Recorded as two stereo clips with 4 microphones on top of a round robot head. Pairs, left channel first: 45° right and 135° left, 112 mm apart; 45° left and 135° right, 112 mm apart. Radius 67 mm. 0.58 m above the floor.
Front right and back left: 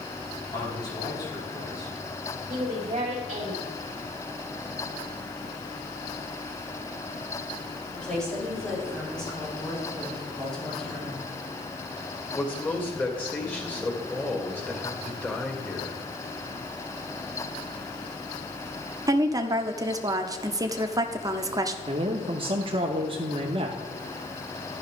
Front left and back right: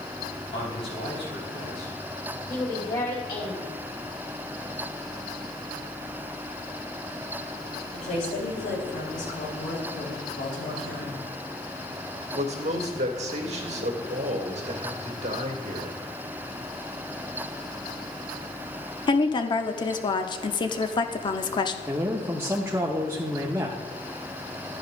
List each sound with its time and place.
0.5 s a man speaking: 10° left, 4 m
2.5 s a woman speaking: 100° left, 4 m
7.9 s a woman speaking: 35° left, 4.5 m
12.3 s a man speaking: 120° right, 2.5 m
19.1 s a woman speaking: 85° left, 0.9 m
21.9 s a man speaking: 160° left, 1.0 m